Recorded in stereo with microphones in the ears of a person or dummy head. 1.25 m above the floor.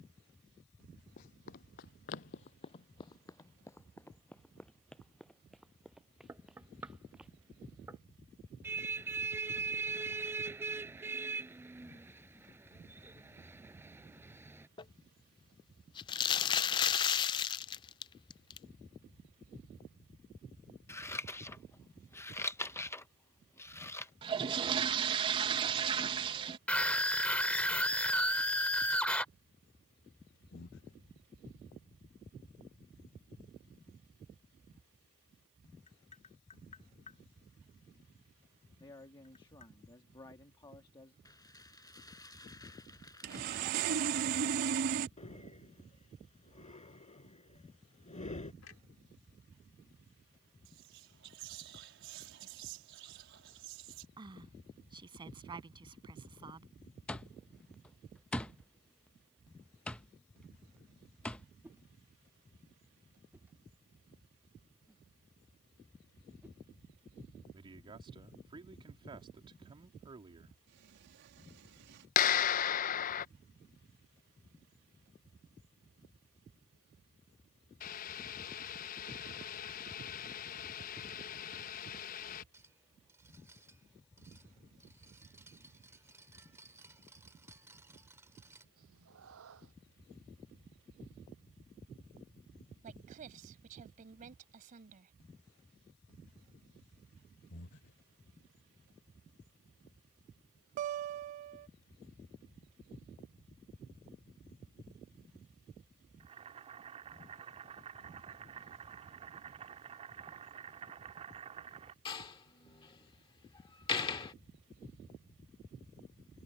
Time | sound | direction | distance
1.2 | running footsteps | 45° left (ahead or behind) | ?
6.3 | knocking | 10° right (ahead or behind) | ?
8.6 | a car horn | 10° right (ahead or behind) | ?
14.8 | crumpling | 25° left (ahead or behind) | ?
20.9 | scissors | 15° left (ahead or behind) | ?
24.2 | a toilet flushing | 30° right (ahead or behind) | ?
26.7 | a scream | 5° left (ahead or behind) | ?
30.5 | breathing | 60° left (ahead or behind) | ?
35.9 | tapping | 40° left (ahead or behind) | ?
38.8 | a man speaking | 25° left (ahead or behind) | ?
41.2 | dishes clattering | 25° left (ahead or behind) | ?
43.2 | sawing | 35° right (ahead or behind) | ?
45.2 | breathing | 40° left (ahead or behind) | ?
48.6 | a clunk | 80° left | ?
50.6 | whispering | 60° right (ahead or behind) | ?
54.2 | a woman speaking | 20° right (ahead or behind) | ?
57.1 | an alarm clock | 10° left (ahead or behind) | ?
61.6 | a whoosh | 10° right (ahead or behind) | ?
67.5 | a man speaking | 20° right (ahead or behind) | ?
70.7 | a sliding door | 60° right (ahead or behind) | ?
72.2 | a clap | 45° left (ahead or behind) | ?
77.8 | boiling | 45° left (ahead or behind) | ?
82.5 | a clink | 10° right (ahead or behind) | ?
88.8 | a cat meowing | 80° right | ?
92.8 | a woman speaking | 45° right (ahead or behind) | ?
97.5 | breathing | 45° left (ahead or behind) | ?
100.8 | a guitar | 35° right (ahead or behind) | ?
106.2 | boiling | 30° right (ahead or behind) | ?
112.0 | a door slam | 30° left (ahead or behind) | ?